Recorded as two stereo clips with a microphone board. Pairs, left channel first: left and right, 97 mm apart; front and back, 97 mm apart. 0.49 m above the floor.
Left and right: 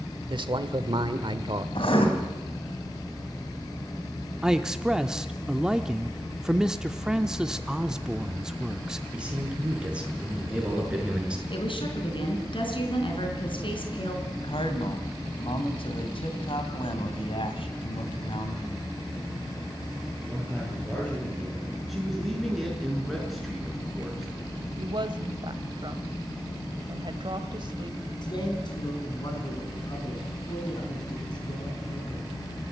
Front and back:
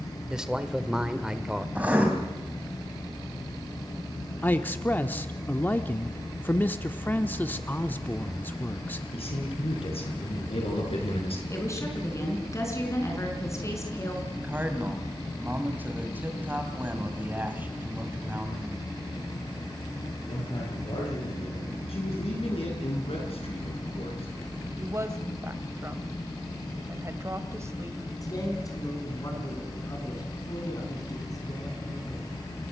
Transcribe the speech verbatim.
This life of mine, I thought. I expressed a liking for Mister Francis Osborne's works. He seemed muted when the table looked at news. It was shifted again, dustier than ever, his face pale. The Cardinal mounted to the tip-top limb of the ash and looked around him. She was leaving it in Brett Street, of course. He was, in fact, drunk, and had dropped asleep. Staying to one of the others fully understood his dad.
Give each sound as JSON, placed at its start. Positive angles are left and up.
{"t": 0.3, "sound": "a man speaking", "azimuth_deg": -100, "distance_m": 1.5}
{"t": 1.8, "sound": "writing", "azimuth_deg": 105, "distance_m": 3.5}
{"t": 4.4, "sound": "a man speaking", "azimuth_deg": -15, "distance_m": 0.8}
{"t": 9.1, "sound": "a man speaking", "azimuth_deg": -10, "distance_m": 6.5}
{"t": 11.5, "sound": "a woman speaking", "azimuth_deg": 60, "distance_m": 5.0}
{"t": 14.3, "sound": "a man speaking", "azimuth_deg": 110, "distance_m": 3.0}
{"t": 20.3, "sound": "a man speaking", "azimuth_deg": 15, "distance_m": 9.5}
{"t": 21.9, "sound": "a man speaking", "azimuth_deg": 0, "distance_m": 6.5}
{"t": 24.8, "sound": "a woman speaking", "azimuth_deg": -120, "distance_m": 1.9}
{"t": 28.2, "sound": "a man speaking", "azimuth_deg": 50, "distance_m": 5.0}